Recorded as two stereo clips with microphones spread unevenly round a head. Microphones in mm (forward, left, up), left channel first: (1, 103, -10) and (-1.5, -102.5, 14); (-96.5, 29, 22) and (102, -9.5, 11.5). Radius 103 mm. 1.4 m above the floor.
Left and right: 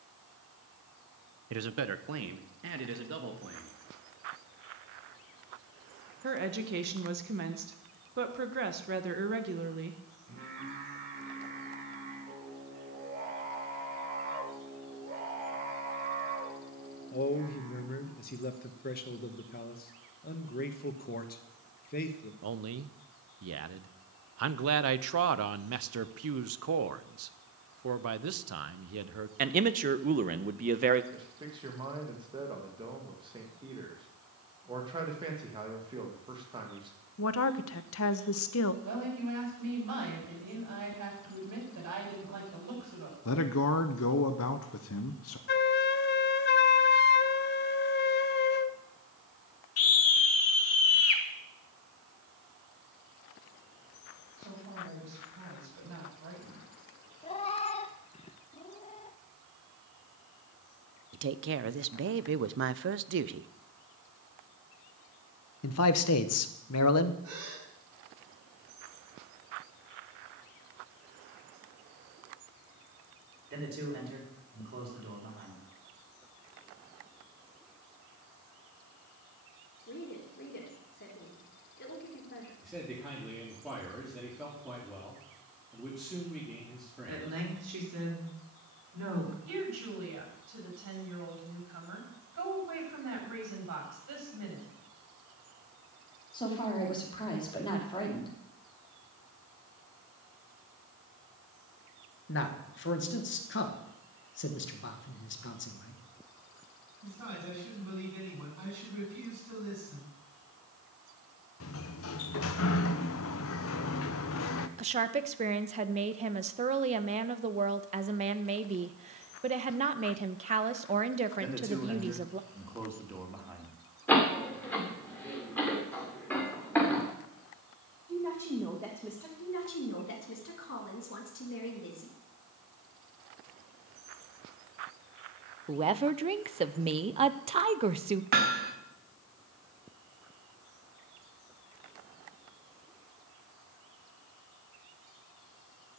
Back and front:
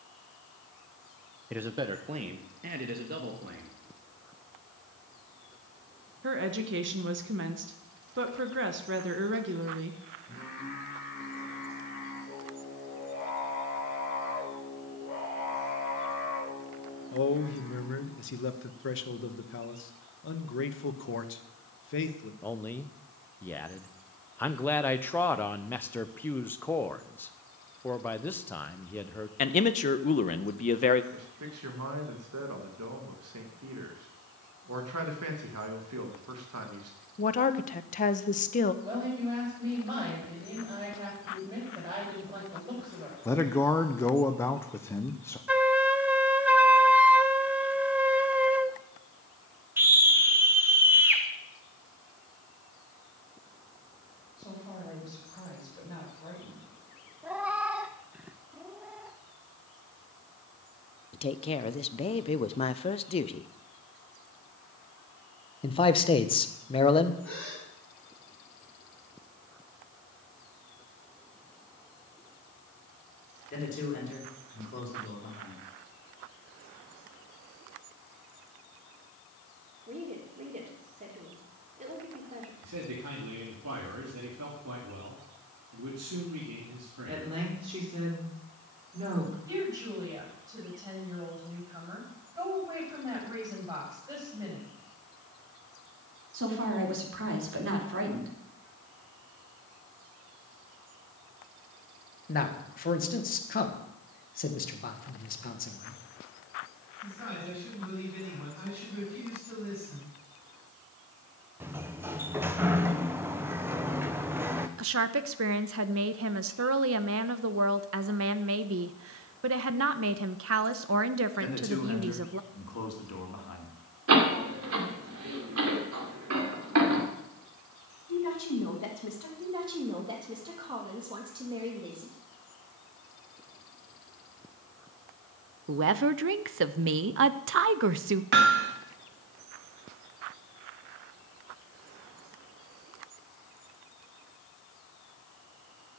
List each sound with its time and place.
1.5 s a man speaking: 100° right, 0.6 m; by 3.8 s 55° right, 2.5 m
6.2 s a woman speaking: 45° right, 1.3 m
10.3 s singing: 140° right, 5.5 m
17.1 s a man speaking: 140° left, 1.2 m
22.4 s a man speaking: 110° right, 0.7 m
29.4 s a man speaking: 140° right, 0.7 m
31.1 s a man speaking: 20° right, 1.9 m
37.2 s a woman speaking: 115° left, 0.9 m
38.8 s a woman speaking: 85° right, 7 m
43.2 s a man speaking: 90° left, 0.9 m
45.5 s a flute: 70° left, 0.5 m
49.8 s a scream: 70° left, 2 m
54.4 s a woman speaking: 120° right, 8 m
57.2 s a cat meowing: 70° left, 0.6 m
61.1 s a woman speaking: 125° right, 0.6 m
65.6 s a man speaking: 105° left, 1.0 m
67.2 s a gasp: 110° right, 7.5 m
73.5 s a man speaking: 135° right, 5 m
79.9 s a woman speaking: 45° left, 4 m
82.6 s a man speaking: straight ahead, 2.5 m
87.0 s a woman speaking: 80° right, 5.5 m
89.5 s a woman speaking: 90° right, 7.5 m
96.3 s a woman speaking: 20° left, 3 m
102.3 s a man speaking: 120° left, 1.7 m
107.0 s a man speaking: 95° right, 9 m
111.6 s a sliding door: 70° left, 0.7 m
114.8 s a woman speaking: 35° right, 0.8 m
121.4 s a man speaking: 170° right, 2.5 m
124.1 s a door slam: 5° left, 2.5 m
128.1 s a woman speaking: 170° right, 2.0 m
129.4 s a woman speaking: 55° left, 2.5 m
135.7 s a woman speaking: 25° right, 0.6 m
138.3 s hammering: 50° right, 1.4 m